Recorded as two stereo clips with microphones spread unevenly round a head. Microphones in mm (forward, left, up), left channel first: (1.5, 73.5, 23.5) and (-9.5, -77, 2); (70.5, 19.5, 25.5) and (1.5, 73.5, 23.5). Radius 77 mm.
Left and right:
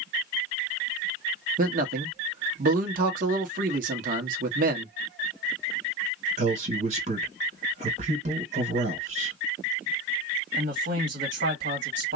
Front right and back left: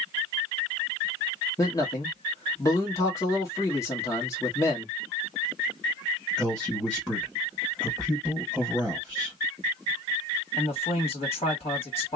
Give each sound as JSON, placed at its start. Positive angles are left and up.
{"t": 1.6, "sound": "a man speaking", "azimuth_deg": -95, "distance_m": 1.0}
{"t": 6.4, "sound": "a man speaking", "azimuth_deg": -130, "distance_m": 1.6}
{"t": 10.6, "sound": "a man speaking", "azimuth_deg": -80, "distance_m": 1.6}